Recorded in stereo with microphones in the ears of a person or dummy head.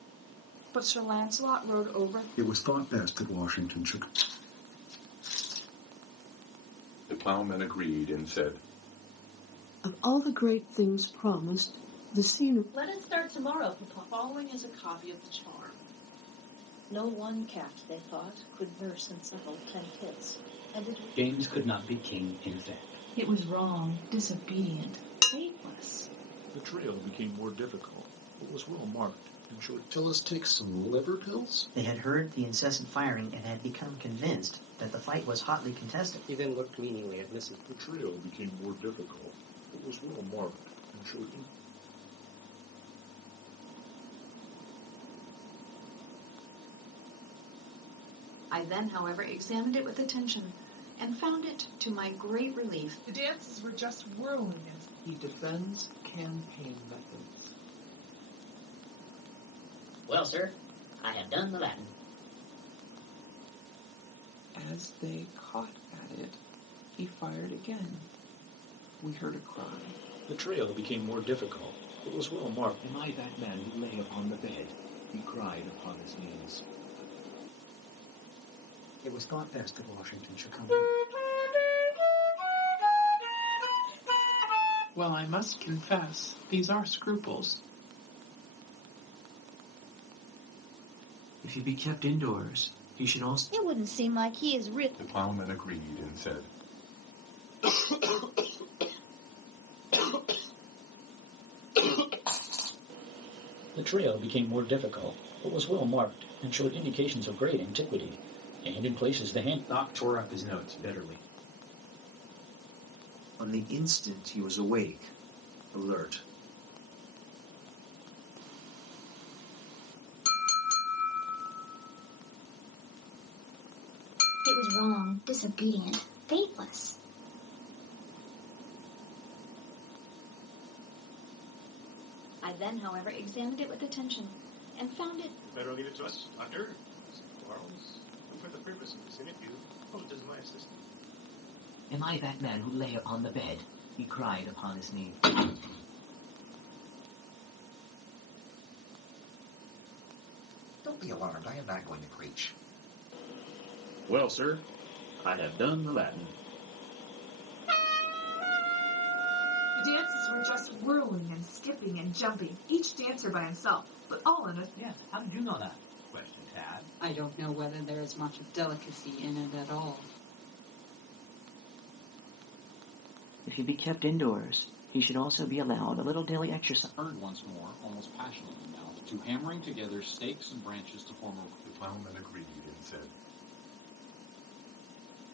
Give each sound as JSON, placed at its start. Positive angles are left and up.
{"t": 0.7, "sound": "a woman speaking", "side_deg": -65, "distance_m": 0.9}
{"t": 2.4, "sound": "a man speaking", "side_deg": 75, "distance_m": 1.6}
{"t": 4.2, "sound": "a zipper", "side_deg": 70, "distance_m": 2.5}
{"t": 7.1, "sound": "a man speaking", "side_deg": 45, "distance_m": 2.5}
{"t": 9.8, "sound": "a woman speaking", "side_deg": 20, "distance_m": 0.7}
{"t": 12.7, "sound": "a woman speaking", "side_deg": 30, "distance_m": 2.5}
{"t": 14.1, "sound": "a woman speaking", "side_deg": 60, "distance_m": 2.5}
{"t": 16.9, "sound": "a woman speaking", "side_deg": 45, "distance_m": 2.5}
{"t": 21.2, "sound": "a man speaking", "side_deg": 45, "distance_m": 1.5}
{"t": 23.2, "sound": "a woman speaking", "side_deg": -40, "distance_m": 0.7}
{"t": 25.2, "sound": "dishes clattering", "side_deg": 50, "distance_m": 1.1}
{"t": 26.5, "sound": "a man speaking", "side_deg": -50, "distance_m": 0.5}
{"t": 29.9, "sound": "a man speaking", "side_deg": 65, "distance_m": 1.3}
{"t": 31.8, "sound": "a man speaking", "side_deg": -55, "distance_m": 1.3}
{"t": 36.3, "sound": "a man speaking", "side_deg": -20, "distance_m": 0.9}
{"t": 37.7, "sound": "a man speaking", "side_deg": 30, "distance_m": 2.5}
{"t": 48.5, "sound": "a woman speaking", "side_deg": -70, "distance_m": 1.3}
{"t": 53.1, "sound": "a woman speaking", "side_deg": -55, "distance_m": 1.1}
{"t": 55.0, "sound": "a woman speaking", "side_deg": 35, "distance_m": 2.5}
{"t": 60.1, "sound": "a man speaking", "side_deg": 40, "distance_m": 2.5}
{"t": 64.5, "sound": "a woman speaking", "side_deg": 40, "distance_m": 1.3}
{"t": 70.3, "sound": "a man speaking", "side_deg": 10, "distance_m": 1.1}
{"t": 72.8, "sound": "a man speaking", "side_deg": 50, "distance_m": 0.6}
{"t": 79.0, "sound": "a man speaking", "side_deg": 70, "distance_m": 1.4}
{"t": 80.7, "sound": "a flute", "side_deg": 20, "distance_m": 1.7}
{"t": 85.0, "sound": "a woman speaking", "side_deg": 50, "distance_m": 1.6}
{"t": 91.4, "sound": "a man speaking", "side_deg": -20, "distance_m": 1.4}
{"t": 93.5, "sound": "a woman speaking", "side_deg": -35, "distance_m": 0.5}
{"t": 95.0, "sound": "a man speaking", "side_deg": 45, "distance_m": 3.0}
{"t": 97.6, "sound": "a cough", "side_deg": 50, "distance_m": 1.3}
{"t": 102.2, "sound": "a dropped coin", "side_deg": 10, "distance_m": 1.7}
{"t": 103.8, "sound": "a man speaking", "side_deg": -25, "distance_m": 0.9}
{"t": 109.7, "sound": "a man speaking", "side_deg": 30, "distance_m": 1.4}
{"t": 113.4, "sound": "a man speaking", "side_deg": -75, "distance_m": 1.0}
{"t": 120.2, "sound": "a clink", "side_deg": 65, "distance_m": 1.5}
{"t": 124.5, "sound": "a woman speaking", "side_deg": 60, "distance_m": 2.5}
{"t": 125.9, "sound": "a snare drum", "side_deg": -55, "distance_m": 1.1}
{"t": 132.4, "sound": "a woman speaking", "side_deg": 40, "distance_m": 2.0}
{"t": 135.4, "sound": "a man speaking", "side_deg": 65, "distance_m": 2.5}
{"t": 141.9, "sound": "a man speaking", "side_deg": 65, "distance_m": 1.0}
{"t": 145.2, "sound": "a thud", "side_deg": 45, "distance_m": 1.3}
{"t": 150.8, "sound": "a man speaking", "side_deg": 65, "distance_m": 3.0}
{"t": 154.1, "sound": "a man speaking", "side_deg": -35, "distance_m": 0.6}
{"t": 157.7, "sound": "a trumpet", "side_deg": 35, "distance_m": 2.0}
{"t": 159.8, "sound": "a woman speaking", "side_deg": 85, "distance_m": 1.5}
{"t": 164.8, "sound": "a man speaking", "side_deg": 20, "distance_m": 1.7}
{"t": 167.0, "sound": "a woman speaking", "side_deg": 50, "distance_m": 2.0}
{"t": 173.5, "sound": "a man speaking", "side_deg": 15, "distance_m": 0.8}
{"t": 177.0, "sound": "a man speaking", "side_deg": 40, "distance_m": 1.6}
{"t": 181.6, "sound": "a man speaking", "side_deg": 60, "distance_m": 3.0}